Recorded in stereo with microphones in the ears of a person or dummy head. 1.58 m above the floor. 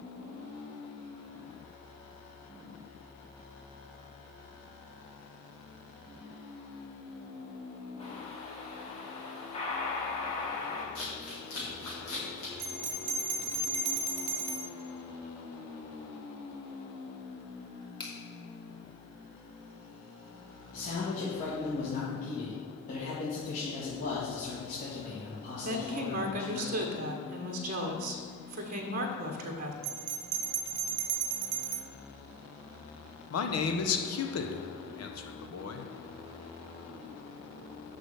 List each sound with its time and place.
8.0 s an explosion: 25° left (ahead or behind), 1.3 m
10.9 s crumpling: 65° left (ahead or behind), 3.5 m
12.6 s a bell: 40° right (ahead or behind), 0.9 m
18.0 s a finger snap: 25° left (ahead or behind), 2.5 m
20.7 s a man speaking: 50° left (ahead or behind), 2.5 m
25.6 s a woman speaking: 45° right (ahead or behind), 1.2 m
29.8 s a bell: 60° right (ahead or behind), 0.7 m
33.3 s a man speaking: 80° left, 1.4 m